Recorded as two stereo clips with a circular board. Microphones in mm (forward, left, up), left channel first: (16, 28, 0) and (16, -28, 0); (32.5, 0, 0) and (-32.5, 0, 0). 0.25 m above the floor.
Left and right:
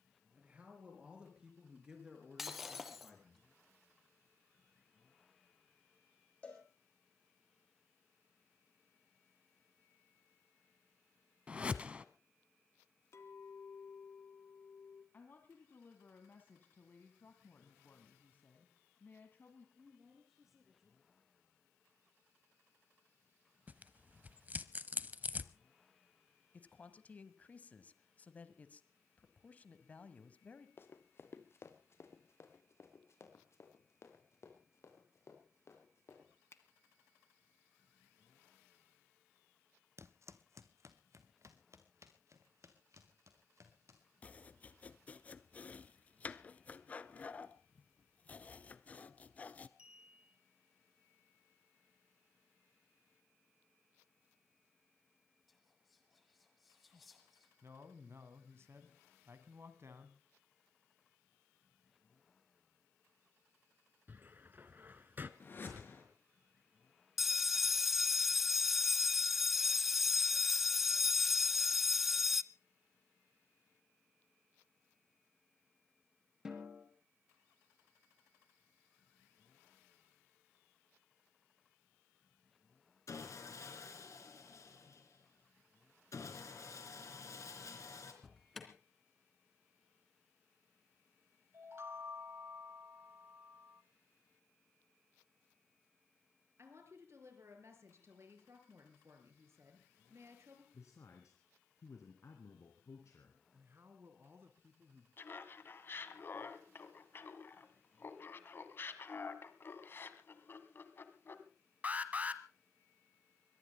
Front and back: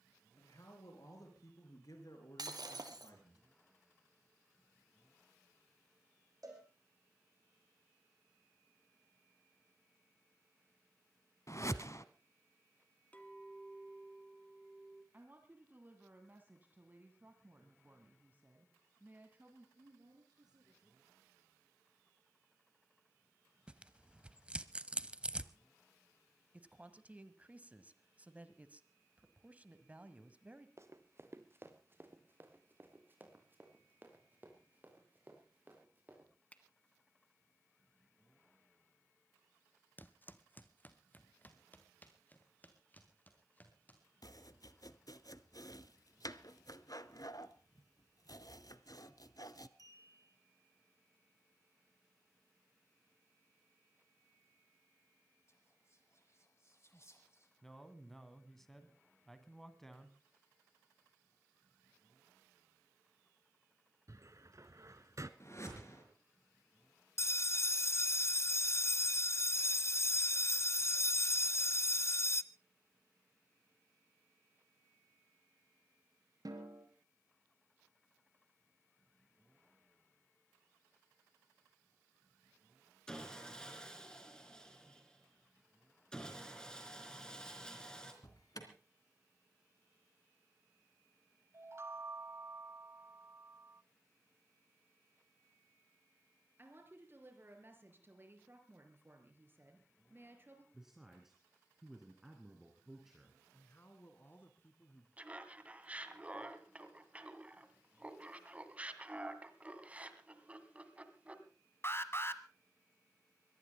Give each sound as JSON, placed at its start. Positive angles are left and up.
{"t": 0.3, "sound": "a man speaking", "azimuth_deg": -30, "distance_m": 5.5}
{"t": 2.4, "sound": "breaking glass", "azimuth_deg": -175, "distance_m": 2.0}
{"t": 6.4, "sound": "a cowbell", "azimuth_deg": 155, "distance_m": 6.5}
{"t": 11.5, "sound": "a whoosh", "azimuth_deg": -25, "distance_m": 1.0}
{"t": 13.1, "sound": "a clink", "azimuth_deg": 65, "distance_m": 1.8}
{"t": 15.1, "sound": "a woman speaking", "azimuth_deg": 130, "distance_m": 2.0}
{"t": 19.8, "sound": "a woman speaking", "azimuth_deg": -175, "distance_m": 4.5}
{"t": 23.7, "sound": "tearing paper", "azimuth_deg": -120, "distance_m": 0.8}
{"t": 26.5, "sound": "a man speaking", "azimuth_deg": 130, "distance_m": 1.5}
{"t": 30.8, "sound": "running footsteps", "azimuth_deg": 135, "distance_m": 1.8}
{"t": 36.5, "sound": "a finger snap", "azimuth_deg": 70, "distance_m": 1.4}
{"t": 40.0, "sound": "footsteps", "azimuth_deg": -60, "distance_m": 0.7}
{"t": 44.2, "sound": "chopping", "azimuth_deg": 25, "distance_m": 0.7}
{"t": 49.8, "sound": "a clink", "azimuth_deg": -20, "distance_m": 4.5}
{"t": 55.5, "sound": "whispering", "azimuth_deg": 0, "distance_m": 1.5}
{"t": 57.6, "sound": "a man speaking", "azimuth_deg": -80, "distance_m": 2.0}
{"t": 64.1, "sound": "a cupboard door", "azimuth_deg": -140, "distance_m": 0.9}
{"t": 65.4, "sound": "a whoosh", "azimuth_deg": 40, "distance_m": 5.0}
{"t": 67.2, "sound": "a bell", "azimuth_deg": -5, "distance_m": 0.7}
{"t": 76.5, "sound": "a snare drum", "azimuth_deg": -170, "distance_m": 4.5}
{"t": 83.1, "sound": "sawing", "azimuth_deg": 80, "distance_m": 4.0}
{"t": 88.2, "sound": "an alarm", "azimuth_deg": 0, "distance_m": 3.0}
{"t": 91.5, "sound": "a chime", "azimuth_deg": -130, "distance_m": 0.6}
{"t": 96.6, "sound": "a woman speaking", "azimuth_deg": -120, "distance_m": 4.5}
{"t": 100.7, "sound": "a man speaking", "azimuth_deg": 100, "distance_m": 3.0}
{"t": 103.5, "sound": "a man speaking", "azimuth_deg": -50, "distance_m": 2.5}
{"t": 105.2, "sound": "laughter", "azimuth_deg": 120, "distance_m": 2.5}
{"t": 111.8, "sound": "an alarm", "azimuth_deg": -35, "distance_m": 1.2}